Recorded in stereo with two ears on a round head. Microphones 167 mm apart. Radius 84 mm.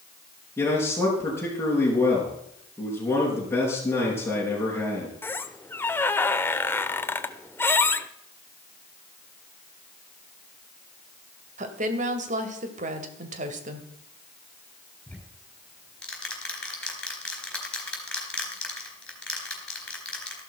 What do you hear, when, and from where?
0.6 s a man speaking: 10° left (ahead or behind), 5.5 m
5.2 s a squeak: 10° left (ahead or behind), 0.9 m
11.6 s a woman speaking: 40° right (ahead or behind), 2 m
15.1 s ticking: 5° left (ahead or behind), 4 m